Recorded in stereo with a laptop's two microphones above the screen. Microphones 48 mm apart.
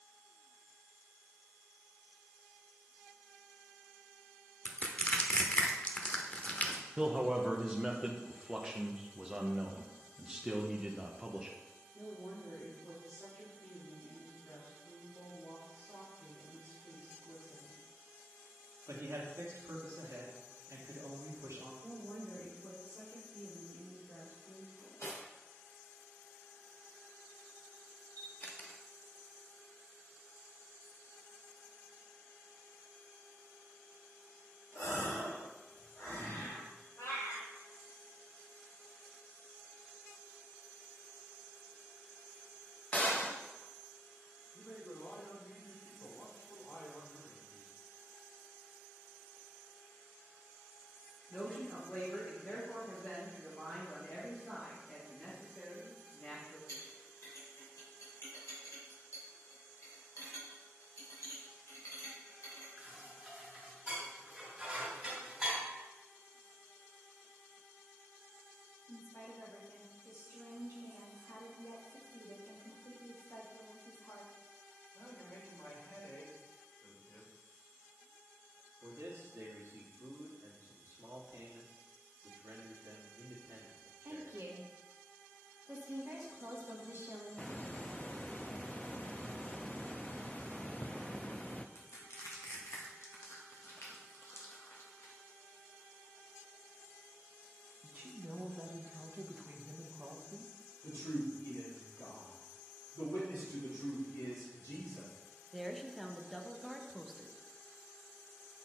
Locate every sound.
4.7 s crushing: 30° left (ahead or behind), 0.7 m
7.0 s a man speaking: 15° right (ahead or behind), 0.7 m
11.9 s a woman speaking: 75° left (ahead or behind), 3.5 m
18.9 s a man speaking: 70° right (ahead or behind), 1.5 m
21.8 s a woman speaking: 50° left (ahead or behind), 3 m
24.8 s cutlery clinking: 80° left, 3.5 m
28.2 s a camera shutter: 30° left (ahead or behind), 0.8 m
34.8 s a gasp: 80° left, 4 m
37.0 s a cat meowing: 65° left (ahead or behind), 3 m
42.9 s a gunshot: 30° left (ahead or behind), 0.7 m
44.5 s a man speaking: 75° left (ahead or behind), 3 m
51.3 s a man speaking: 35° left (ahead or behind), 1.6 m
56.7 s a clink: 80° left, 3 m
62.8 s dishes clattering: 20° right (ahead or behind), 2.5 m
68.9 s a woman speaking: 70° left (ahead or behind), 2 m
75.0 s a man speaking: 65° left (ahead or behind), 3.5 m
78.8 s a man speaking: 75° right (ahead or behind), 1.5 m
84.0 s a woman speaking: 50° right (ahead or behind), 1.2 m
87.4 s a hiss: 30° left (ahead or behind), 0.5 m
91.8 s crushing: 60° left (ahead or behind), 1.4 m
97.8 s a woman speaking: 35° right (ahead or behind), 1.1 m
100.8 s a man speaking: 70° left (ahead or behind), 2.5 m
105.5 s a woman speaking: centre (ahead or behind), 0.6 m